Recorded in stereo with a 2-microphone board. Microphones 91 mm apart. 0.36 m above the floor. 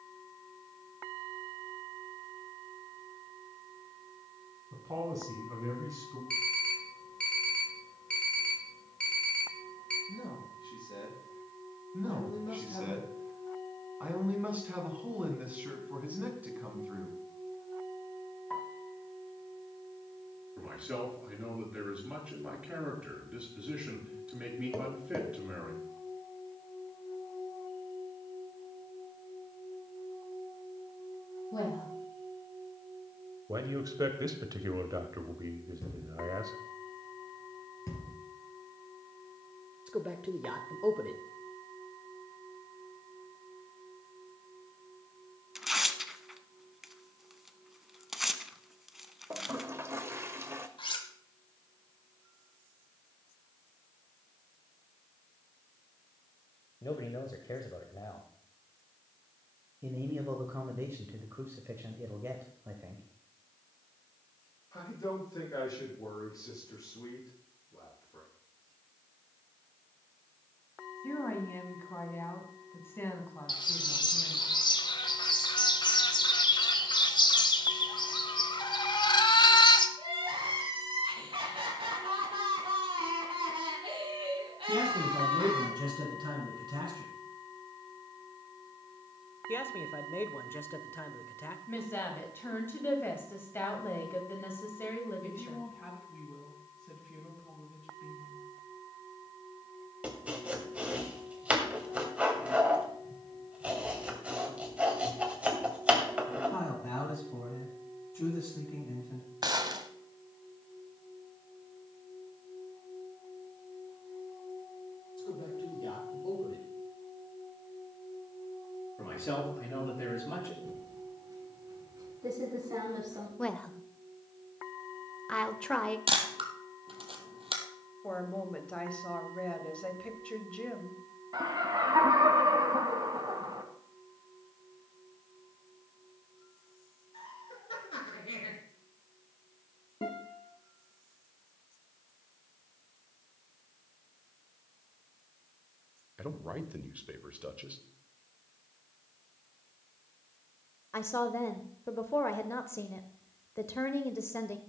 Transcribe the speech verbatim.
The policy of every school. No, she said. No, she said. I only must have a hole in this shirt for his neck to come through. For myself, I know that there is much in my character and disposition to make me unfit to marry. Well. Why do you expect this particular doctor will be visited, I ask? Let's go back to the yacht and open it. Nobody knows or cares about it now. An amiable accommodation to the crucifixion it'll get, I think. I don't think I should worry, Sister Sweet, laughed Frank. Here I am, he cried out, but Santa Claus did not hear him. She asked me if I'd made one just at the time of the catastrophe. She asked me if I'd made one just at the time of the catastrophe. Miss Abbott turned to divest a stout leg of the necessary ligature. If you won't have it, we will, said Fyodor Pavlovich, beaming. Kyle bowed his forehead, drew the sleeping infant. Let's go back to the yacht and open it. For myself, I know that there is much. This is the sound of some. Well, I'll try. For a moment, I saw red as I pictured Jim. I don't write the newspapers, Duchess. I saw then, but before I had not seen it, the turning and descending.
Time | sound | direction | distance
4.7 | a man speaking | 40° right (ahead or behind) | 3.5 m
6.3 | an alarm | 10° left (ahead or behind) | 5 m
10.1 | a man speaking | 60° left (ahead or behind) | 6.5 m
11.9 | a man speaking | 20° right (ahead or behind) | 3.5 m
18.5 | a piano | 10° left (ahead or behind) | 3 m
20.6 | a man speaking | 15° right (ahead or behind) | 6.5 m
24.7 | tapping | 10° left (ahead or behind) | 2.5 m
31.5 | a woman speaking | 45° left (ahead or behind) | 6 m
33.5 | a man speaking | 40° right (ahead or behind) | 1.2 m
35.8 | a thud | 35° left (ahead or behind) | 3.5 m
39.9 | a man speaking | 15° right (ahead or behind) | 1.0 m
45.5 | tearing paper | centre (ahead or behind) | 0.9 m
49.3 | a toilet flushing | 30° right (ahead or behind) | 1.0 m
50.8 | cutlery clinking | 65° left (ahead or behind) | 1.4 m
56.8 | a man speaking | 45° left (ahead or behind) | 1.4 m
59.8 | a man speaking | 30° right (ahead or behind) | 1.4 m
64.7 | a man speaking | 40° left (ahead or behind) | 7 m
71.0 | a woman speaking | 25° left (ahead or behind) | 2.5 m
73.5 | a bird | 55° left (ahead or behind) | 1.0 m
80.0 | crying | 70° right (ahead or behind) | 3.5 m
84.7 | a man speaking | 55° right (ahead or behind) | 4.5 m
89.5 | a man speaking | 25° left (ahead or behind) | 1.1 m
91.7 | a woman speaking | 25° left (ahead or behind) | 2.5 m
95.2 | a woman speaking | 5° left (ahead or behind) | 4.5 m
100.0 | chopping | 15° right (ahead or behind) | 2.5 m
106.5 | a man speaking | 25° left (ahead or behind) | 9 m
109.4 | a gunshot | 50° right (ahead or behind) | 1.1 m
115.2 | a man speaking | 60° left (ahead or behind) | 8 m
119.0 | a man speaking | 30° left (ahead or behind) | 7.5 m
120.6 | typing on a keyboard | 40° right (ahead or behind) | 3.5 m
123.4 | a woman speaking | 10° left (ahead or behind) | 0.9 m
126.1 | a camera shutter | 85° right | 1.8 m
128.0 | a woman speaking | 10° left (ahead or behind) | 1.8 m
131.3 | laughter | 45° right (ahead or behind) | 2 m
137.1 | laughter | 75° left (ahead or behind) | 5 m
140.0 | a guitar | 65° left (ahead or behind) | 2.5 m
146.2 | a man speaking | 15° right (ahead or behind) | 1.2 m
150.9 | a woman speaking | 30° left (ahead or behind) | 1.0 m